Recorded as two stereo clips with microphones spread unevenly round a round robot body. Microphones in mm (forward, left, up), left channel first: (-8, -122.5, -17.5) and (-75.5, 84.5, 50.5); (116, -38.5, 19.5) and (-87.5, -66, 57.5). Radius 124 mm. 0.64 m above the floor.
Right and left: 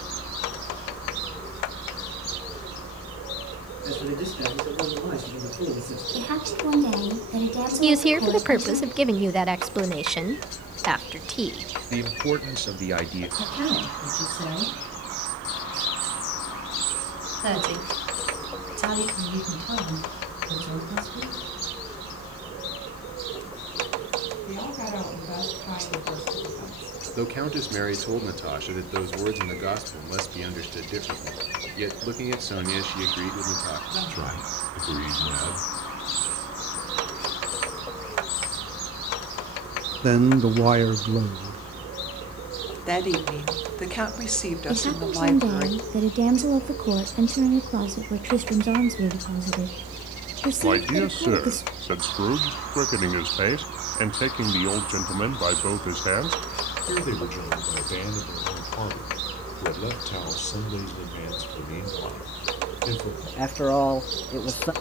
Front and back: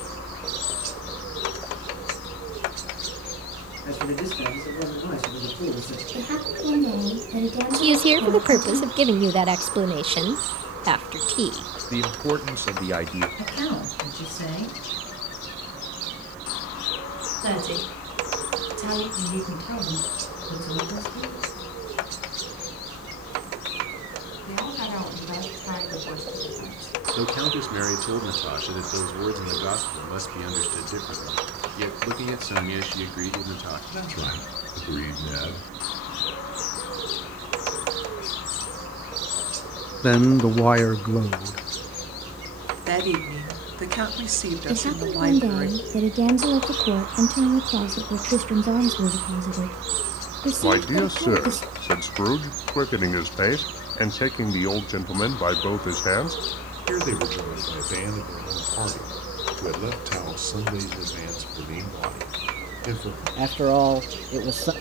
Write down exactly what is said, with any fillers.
He is here for the purpose of giving you that explanation after tea. The importance of the idea. Okay, would you say? thirty. Tell you you can tell them, but all possible. Though Countess Mary told Natasha that those words in the Gospel must be understood differently, yet looking at Sonia, she agreed with Natasha. That's right. Agreed, Ned. Then the wire glowed. That evening, the Count received us in the library. It happened one day that a damsel of the court, entering the closet where Tristram's arms were deposited, Why, dear sir, said Scrooge, quickening his pace, and taking the old gentleman by both his hands. Here they were joined by a band of their own party, who had left Taos some days in advance for the main body. And for after all, it was.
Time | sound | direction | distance
3.9 | a man speaking | 55° left | 9.5 m
6.1 | a woman speaking | 135° left | 5.5 m
7.8 | a woman speaking | 120° right | 0.5 m
11.9 | a man speaking | 95° left | 0.7 m
13.4 | a woman speaking | 25° left | 8.5 m
17.4 | a woman speaking | 145° left | 5 m
19.1 | a woman speaking | 55° left | 4 m
24.4 | a woman speaking | 5° right | 5.5 m
27.1 | a man speaking | 160° left | 1.6 m
33.9 | a man speaking | 40° left | 2 m
40.0 | a man speaking | 40° left | 0.5 m
42.9 | a woman speaking | 145° right | 2 m
44.7 | a woman speaking | 160° left | 0.7 m
50.6 | a man speaking | 25° left | 0.5 m
56.9 | a man speaking | 120° right | 2 m
63.4 | a man speaking | 120° right | 0.6 m